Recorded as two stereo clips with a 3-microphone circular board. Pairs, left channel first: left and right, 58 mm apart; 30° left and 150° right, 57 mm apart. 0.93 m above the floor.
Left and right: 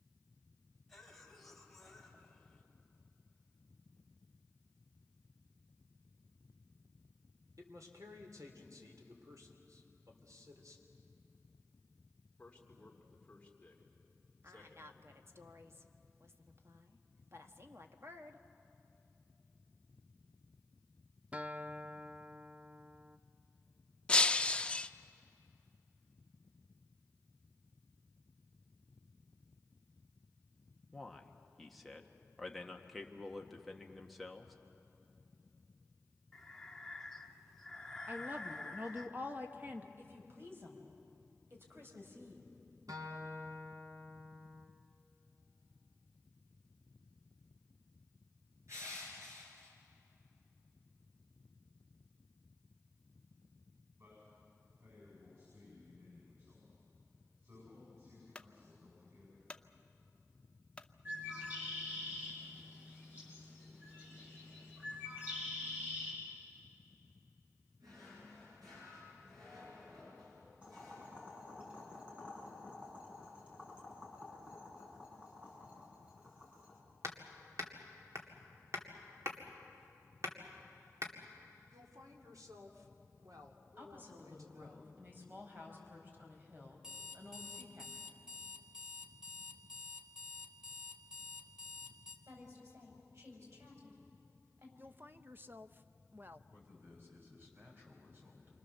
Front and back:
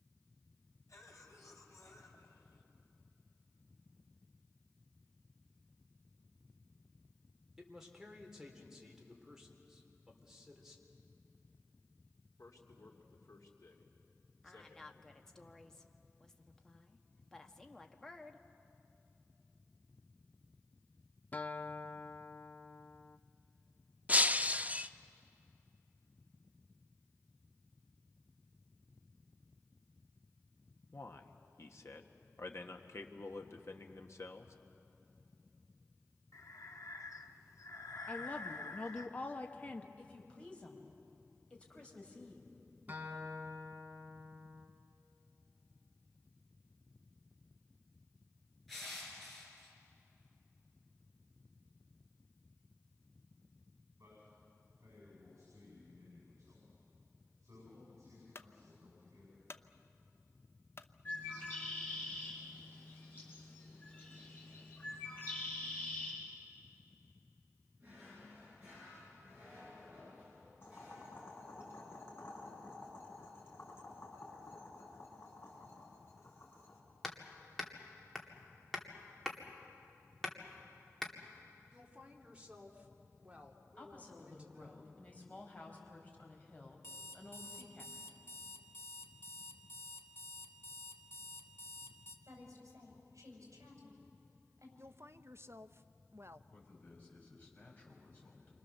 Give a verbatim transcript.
It must carry its agency to the persons of the citizen. First to work of the first day. Second. I'm not good at stories, was the reply. But I sing like a bird. Why, he said, are they not capable of defending themselves? I love you, and I'll do all I can to... If you please, Uncle, it's Christmas Eve. Yourself, well, opposite a little grove, in a small house perched on a hill, an old sea cabin. That is to say, she's chatting. And you'll find yourself, well... Whether this is its natural result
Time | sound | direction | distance
0.9 | a cough | 5° left | 4.5 m
7.6 | a man speaking | 70° right | 3 m
12.4 | a man speaking | 20° left | 3.5 m
14.4 | a woman speaking | 50° right | 1.5 m
21.3 | a guitar | 25° right | 0.6 m
24.1 | breaking glass | 155° left | 0.5 m
30.9 | a man speaking | straight ahead | 1.6 m
36.3 | breathing | 5° left | 1.4 m
38.1 | a woman speaking | 35° right | 1.0 m
40.0 | a woman speaking | 40° right | 4 m
42.9 | a guitar | 90° right | 2.5 m
48.7 | crushing | 55° right | 5.5 m
54.0 | a man speaking | 120° right | 7.5 m
58.4 | a clunk | 25° left | 0.6 m
61.0 | a bird | 30° right | 8 m
67.8 | a drawer | 85° right | 9.5 m
70.6 | boiling | 20° right | 5.5 m
77.0 | hammering | 55° right | 2.0 m
81.7 | a woman speaking | 80° right | 2.5 m
83.8 | a woman speaking | 35° right | 4.5 m
86.8 | an alarm clock | 10° right | 1.8 m
92.2 | a woman speaking | 120° right | 6.5 m
94.8 | a woman speaking | 130° right | 0.6 m
96.5 | a man speaking | 35° right | 6.5 m